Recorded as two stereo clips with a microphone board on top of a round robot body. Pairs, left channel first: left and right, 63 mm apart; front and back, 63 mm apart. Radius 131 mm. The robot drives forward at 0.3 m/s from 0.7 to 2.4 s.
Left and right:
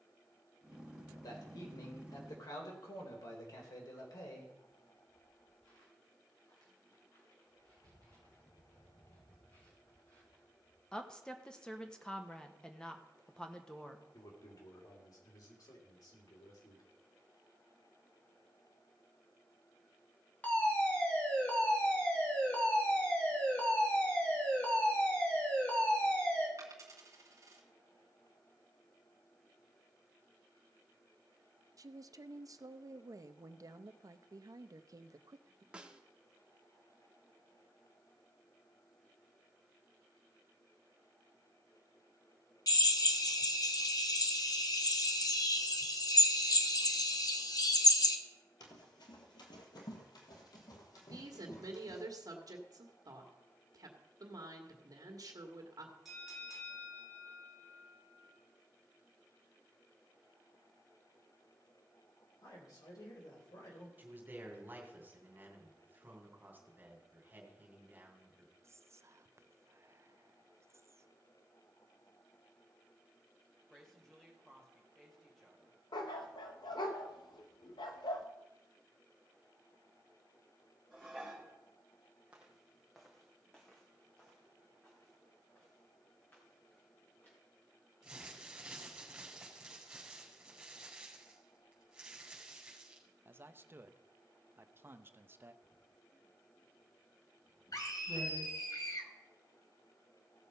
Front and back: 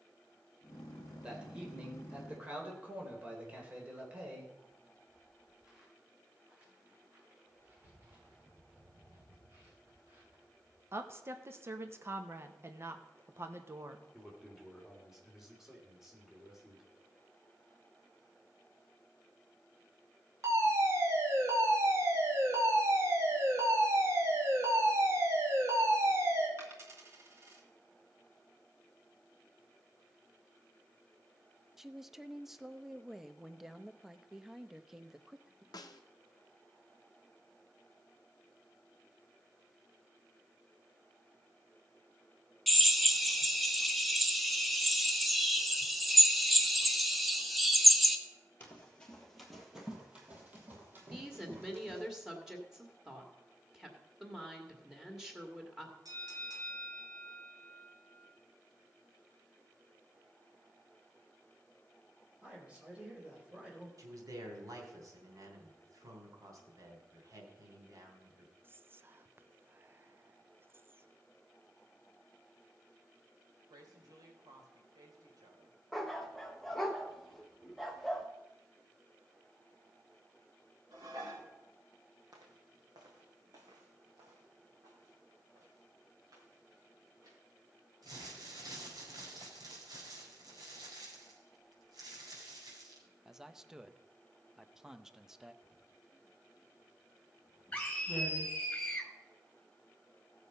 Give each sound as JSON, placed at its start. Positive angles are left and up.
{"t": 1.2, "sound": "a man speaking", "azimuth_deg": 105, "distance_m": 3.0}
{"t": 4.7, "sound": "footsteps", "azimuth_deg": 90, "distance_m": 3.5}
{"t": 10.9, "sound": "a woman speaking", "azimuth_deg": 160, "distance_m": 1.2}
{"t": 14.1, "sound": "a man speaking", "azimuth_deg": 95, "distance_m": 3.5}
{"t": 20.4, "sound": "a fire alarm", "azimuth_deg": 150, "distance_m": 3.0}
{"t": 26.6, "sound": "a dropped coin", "azimuth_deg": -130, "distance_m": 1.4}
{"t": 31.8, "sound": "a woman speaking", "azimuth_deg": -95, "distance_m": 0.8}
{"t": 35.7, "sound": "a snare drum", "azimuth_deg": -15, "distance_m": 0.6}
{"t": 42.7, "sound": "a drill", "azimuth_deg": 90, "distance_m": 1.2}
{"t": 48.6, "sound": "running footsteps", "azimuth_deg": 60, "distance_m": 1.1}
{"t": 51.1, "sound": "a woman speaking", "azimuth_deg": -95, "distance_m": 1.8}
{"t": 56.0, "sound": "a bell", "azimuth_deg": 180, "distance_m": 3.0}
{"t": 62.4, "sound": "a man speaking", "azimuth_deg": 110, "distance_m": 4.5}
{"t": 64.0, "sound": "a man speaking", "azimuth_deg": -150, "distance_m": 3.0}
{"t": 68.6, "sound": "whispering", "azimuth_deg": -130, "distance_m": 0.8}
{"t": 73.7, "sound": "a woman speaking", "azimuth_deg": 175, "distance_m": 3.0}
{"t": 75.9, "sound": "a dog barking", "azimuth_deg": 90, "distance_m": 0.9}
{"t": 80.9, "sound": "dishes clattering", "azimuth_deg": 175, "distance_m": 5.0}
{"t": 82.3, "sound": "footsteps", "azimuth_deg": -165, "distance_m": 1.4}
{"t": 88.0, "sound": "crumpling", "azimuth_deg": -170, "distance_m": 4.5}
{"t": 93.2, "sound": "a man speaking", "azimuth_deg": -100, "distance_m": 0.9}
{"t": 95.6, "sound": "writing", "azimuth_deg": 80, "distance_m": 6.5}
{"t": 97.7, "sound": "a scream", "azimuth_deg": 70, "distance_m": 2.5}